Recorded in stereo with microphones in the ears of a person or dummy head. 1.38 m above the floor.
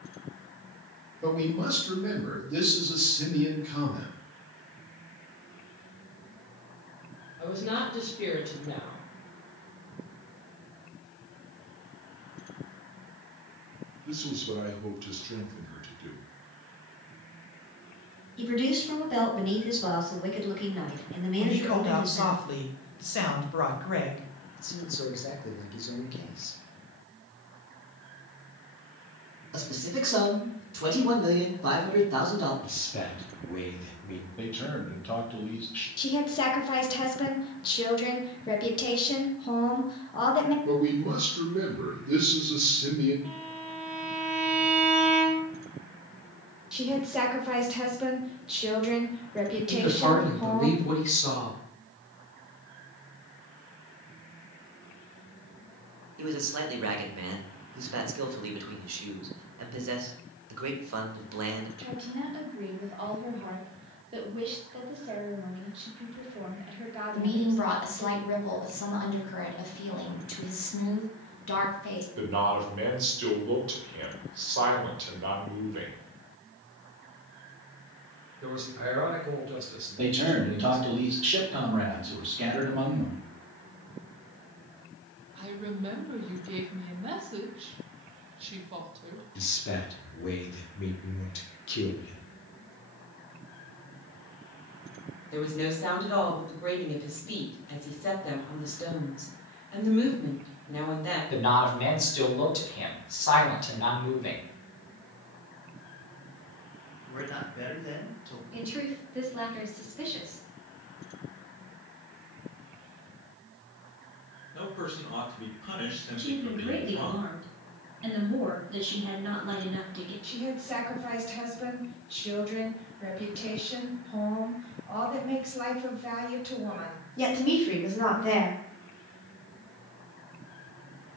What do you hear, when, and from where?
1.2 s a man speaking: 10° right (ahead or behind), 1.2 m
7.4 s a woman speaking: 50° left (ahead or behind), 0.6 m
14.1 s a man speaking: 65° right (ahead or behind), 0.6 m
18.4 s a woman speaking: centre (ahead or behind), 1.6 m
21.4 s a man speaking: 60° left (ahead or behind), 0.6 m
24.6 s a man speaking: 80° left, 0.6 m
29.5 s a man speaking: 75° right (ahead or behind), 1.0 m
32.6 s a man speaking: 35° left (ahead or behind), 0.6 m
34.4 s a man speaking: 10° left (ahead or behind), 0.6 m
36.0 s a woman speaking: 25° left (ahead or behind), 0.6 m
40.6 s a man speaking: 55° right (ahead or behind), 0.6 m
43.2 s a violin: 35° right (ahead or behind), 0.5 m
46.7 s a woman speaking: 5° right (ahead or behind), 0.6 m
49.7 s a woman speaking: 40° left (ahead or behind), 1.2 m
56.2 s a man speaking: 75° right (ahead or behind), 0.6 m
61.8 s a woman speaking: 35° right (ahead or behind), 0.8 m
67.1 s a woman speaking: 60° left (ahead or behind), 0.7 m
72.2 s a man speaking: 60° right (ahead or behind), 0.9 m
78.4 s a man speaking: 70° right (ahead or behind), 1.1 m
80.0 s a man speaking: 30° right (ahead or behind), 0.9 m
85.3 s a woman speaking: 35° right (ahead or behind), 0.5 m
89.3 s a man speaking: 60° left (ahead or behind), 0.5 m
95.3 s a woman speaking: 10° left (ahead or behind), 1.4 m
101.3 s a man speaking: 70° left (ahead or behind), 1.1 m
107.1 s a man speaking: 20° left (ahead or behind), 1.1 m
108.5 s a woman speaking: 10° right (ahead or behind), 1.3 m
114.5 s a man speaking: 65° left (ahead or behind), 0.7 m
116.2 s a woman speaking: 70° right (ahead or behind), 1.3 m
120.2 s a woman speaking: 5° left (ahead or behind), 1.5 m
127.2 s a woman speaking: 15° left (ahead or behind), 1.1 m